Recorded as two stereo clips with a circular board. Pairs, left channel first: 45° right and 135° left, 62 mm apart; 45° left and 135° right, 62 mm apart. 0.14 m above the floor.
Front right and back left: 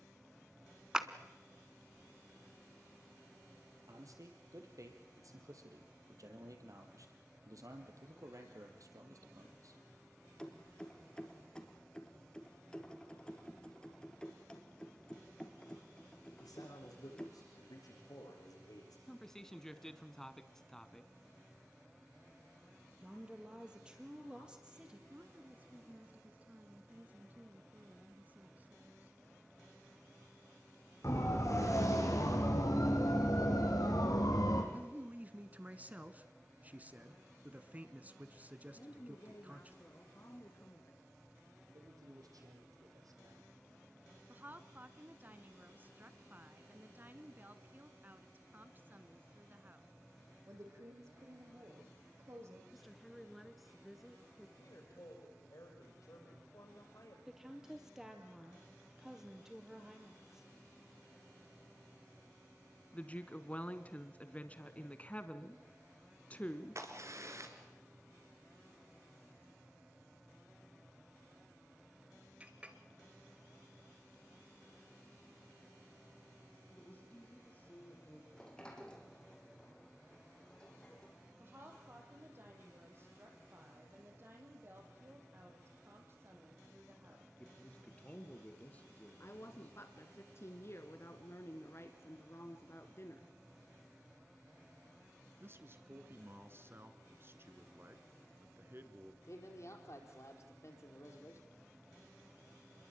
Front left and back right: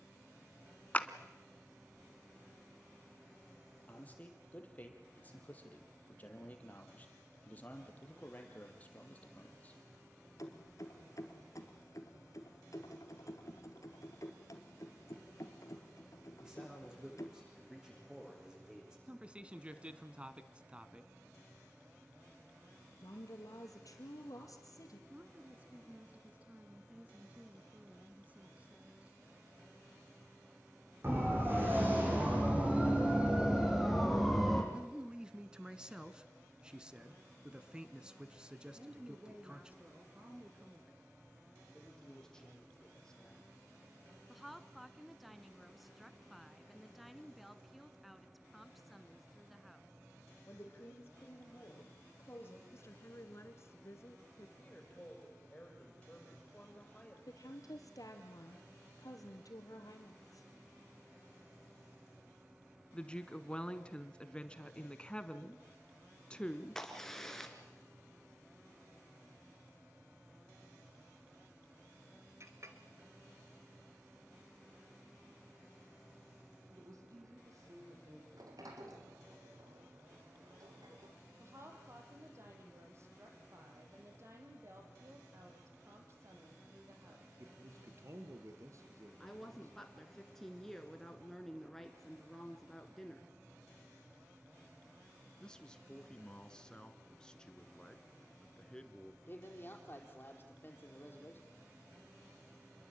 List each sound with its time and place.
0.9 s a clap: 65° left, 1.1 m
3.9 s a man speaking: 110° left, 3.5 m
10.4 s keys jangling: 30° left, 2 m
16.4 s a man speaking: 55° right, 8.5 m
19.1 s a man speaking: 110° right, 1.2 m
23.0 s a woman speaking: 60° left, 4 m
25.1 s a woman speaking: straight behind, 1.4 m
31.0 s a siren: 85° right, 6 m; by 34.6 s 40° right, 4.5 m
34.7 s a man speaking: 165° left, 1.1 m
38.8 s a woman speaking: 80° right, 1.9 m
41.7 s a man speaking: 125° left, 4.5 m
44.3 s a woman speaking: 135° left, 1.2 m
50.5 s a woman speaking: 95° left, 5.5 m
52.7 s a woman speaking: 45° left, 1.7 m
54.6 s a woman speaking: 20° right, 5.5 m
57.3 s a woman speaking: 50° left, 3 m
62.9 s a woman speaking: 10° right, 1.1 m
66.8 s a crack: 125° left, 2.5 m
72.4 s a clink: 160° right, 2.0 m
76.7 s a woman speaking: 110° right, 7 m
78.3 s a sliding door: 125° right, 3.5 m
81.4 s a woman speaking: 175° right, 4.5 m
87.4 s a man speaking: 110° right, 2.5 m
89.2 s a woman speaking: 35° right, 1.4 m
95.4 s a man speaking: 115° left, 1.7 m
99.3 s a man speaking: 10° right, 4.5 m